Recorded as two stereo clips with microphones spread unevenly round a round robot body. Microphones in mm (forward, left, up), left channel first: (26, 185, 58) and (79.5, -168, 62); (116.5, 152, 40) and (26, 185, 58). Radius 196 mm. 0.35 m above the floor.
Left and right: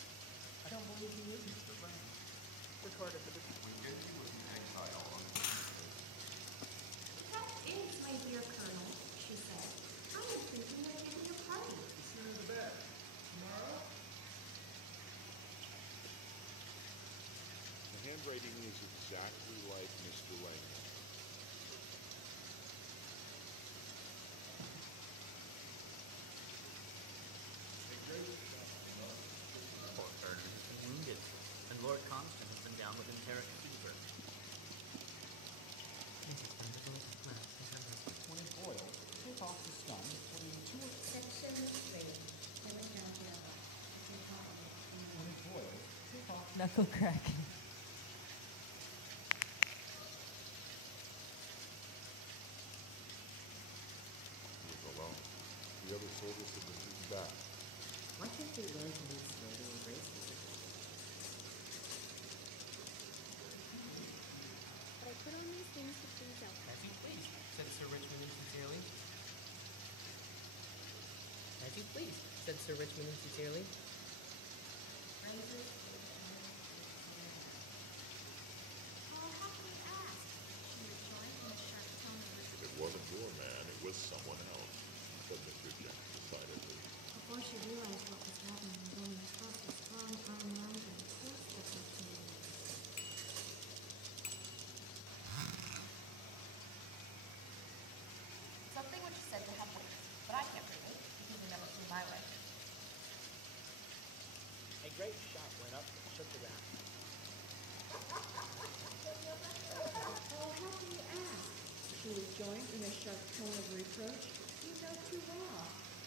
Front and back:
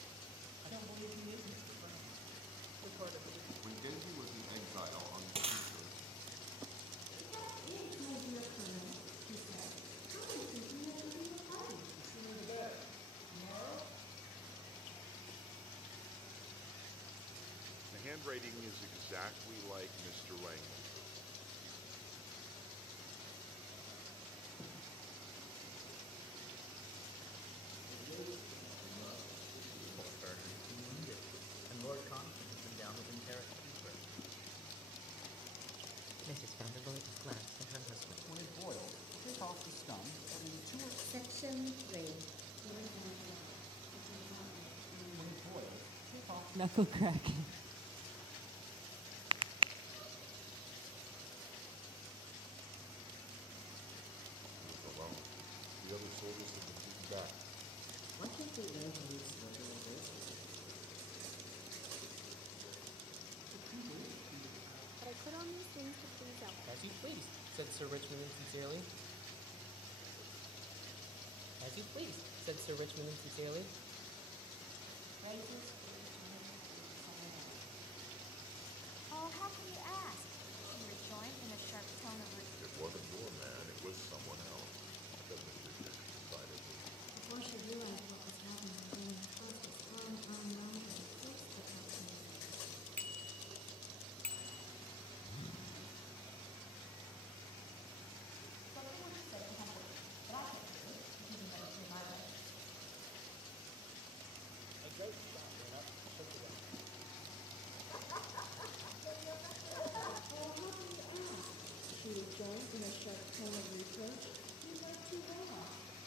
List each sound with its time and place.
0.6 s a woman speaking: 175° left, 3 m; by 3.5 s straight behind, 1.7 m
3.6 s a man speaking: 120° left, 3.5 m
5.3 s breaking glass: 150° left, 3 m
7.2 s a woman speaking: 90° right, 4.5 m
12.0 s a woman speaking: 30° right, 8.5 m
17.9 s a man speaking: 75° left, 0.8 m
24.6 s a thud: 115° right, 5 m
27.9 s a man speaking: 75° right, 6 m
30.0 s a man speaking: 85° right, 1.4 m
36.3 s a woman speaking: 70° left, 1.8 m
38.3 s a man speaking: 25° left, 2.5 m
41.0 s a woman speaking: 100° left, 6 m
42.6 s a woman speaking: 125° right, 8.5 m
45.1 s a man speaking: 165° left, 2.5 m
46.5 s a crack: 125° left, 0.6 m
54.6 s a man speaking: 170° left, 1.6 m
58.2 s a man speaking: 15° left, 5 m
63.5 s a woman speaking: 125° left, 5 m
65.0 s a woman speaking: 130° left, 1.0 m
66.7 s a man speaking: 120° left, 1.8 m
71.6 s a man speaking: 155° left, 1.3 m
75.2 s a woman speaking: 155° left, 3 m
79.1 s a woman speaking: 45° left, 3 m
82.5 s a man speaking: 135° right, 1.5 m
87.2 s a woman speaking: 5° right, 5 m
93.0 s a bicycle bell: 55° left, 3 m
95.2 s a zipper: 75° right, 1.2 m
98.7 s a woman speaking: 75° right, 3.5 m
104.8 s a man speaking: 175° right, 1.7 m
107.9 s laughter: 20° left, 1.3 m
110.3 s a woman speaking: 5° left, 6.5 m